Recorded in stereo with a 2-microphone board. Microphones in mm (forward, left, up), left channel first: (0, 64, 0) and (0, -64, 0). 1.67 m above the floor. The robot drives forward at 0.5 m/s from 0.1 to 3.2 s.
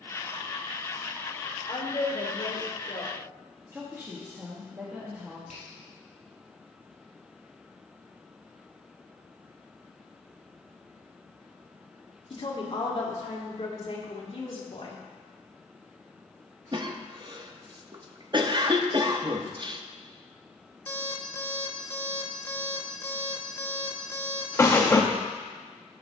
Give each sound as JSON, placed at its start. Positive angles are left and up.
{"t": 1.7, "sound": "a woman speaking", "side_deg": 65, "distance_m": 2.0}
{"t": 3.7, "sound": "a woman speaking", "side_deg": -20, "distance_m": 1.3}
{"t": 5.5, "sound": "a finger snap", "side_deg": 75, "distance_m": 3.0}
{"t": 12.3, "sound": "a woman speaking", "side_deg": 45, "distance_m": 1.5}
{"t": 16.7, "sound": "a cough", "side_deg": -35, "distance_m": 0.6}
{"t": 20.9, "sound": "an alarm clock", "side_deg": 20, "distance_m": 0.7}
{"t": 24.6, "sound": "breathing", "side_deg": 20, "distance_m": 0.7}